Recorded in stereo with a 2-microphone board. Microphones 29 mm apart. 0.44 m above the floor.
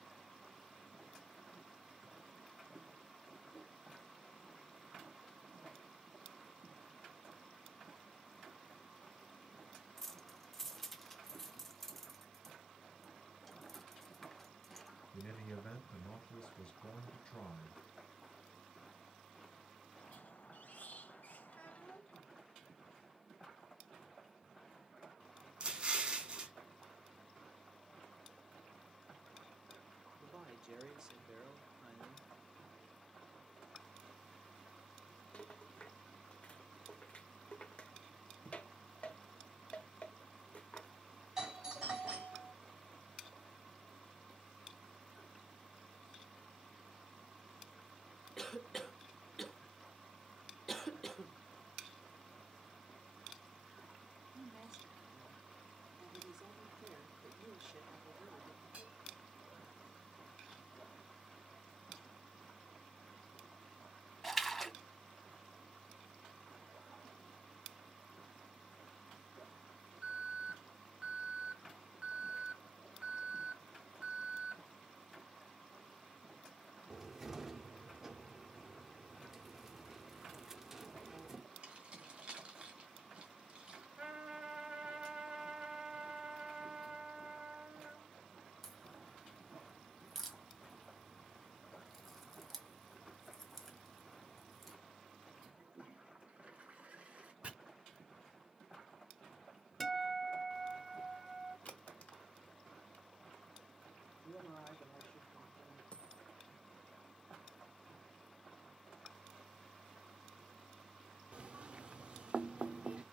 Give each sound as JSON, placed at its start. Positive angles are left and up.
{"t": 3.5, "sound": "a whoosh", "side_deg": 25, "distance_m": 1.6}
{"t": 10.0, "sound": "keys jangling", "side_deg": 10, "distance_m": 0.7}
{"t": 15.1, "sound": "a man speaking", "side_deg": 30, "distance_m": 1.7}
{"t": 20.0, "sound": "a squeak", "side_deg": 70, "distance_m": 0.8}
{"t": 21.5, "sound": "a child speaking", "side_deg": 50, "distance_m": 1.2}
{"t": 25.6, "sound": "an explosion", "side_deg": -35, "distance_m": 1.5}
{"t": 30.2, "sound": "a man speaking", "side_deg": -20, "distance_m": 0.9}
{"t": 35.3, "sound": "a rattle", "side_deg": 50, "distance_m": 0.8}
{"t": 41.4, "sound": "a doorbell", "side_deg": -25, "distance_m": 3.0}
{"t": 48.4, "sound": "a cough", "side_deg": 10, "distance_m": 0.8}
{"t": 54.3, "sound": "a woman speaking", "side_deg": -20, "distance_m": 0.9}
{"t": 58.7, "sound": "a bell", "side_deg": -50, "distance_m": 3.5}
{"t": 64.2, "sound": "a splash", "side_deg": 5, "distance_m": 1.0}
{"t": 70.0, "sound": "an alarm", "side_deg": -10, "distance_m": 1.8}
{"t": 76.9, "sound": "a cupboard door", "side_deg": -10, "distance_m": 0.6}
{"t": 81.6, "sound": "keys jangling", "side_deg": -40, "distance_m": 1.7}
{"t": 84.0, "sound": "a trumpet", "side_deg": -35, "distance_m": 2.5}
{"t": 88.6, "sound": "a crack", "side_deg": 5, "distance_m": 1.4}
{"t": 95.6, "sound": "a toilet flushing", "side_deg": -50, "distance_m": 1.7}
{"t": 97.4, "sound": "chopping", "side_deg": -40, "distance_m": 4.0}
{"t": 99.8, "sound": "a guitar", "side_deg": 5, "distance_m": 0.6}
{"t": 101.7, "sound": "a crack", "side_deg": 60, "distance_m": 1.7}
{"t": 104.2, "sound": "a man speaking", "side_deg": 35, "distance_m": 0.9}
{"t": 105.9, "sound": "a dropped coin", "side_deg": 45, "distance_m": 0.6}
{"t": 111.3, "sound": "knocking", "side_deg": -40, "distance_m": 0.5}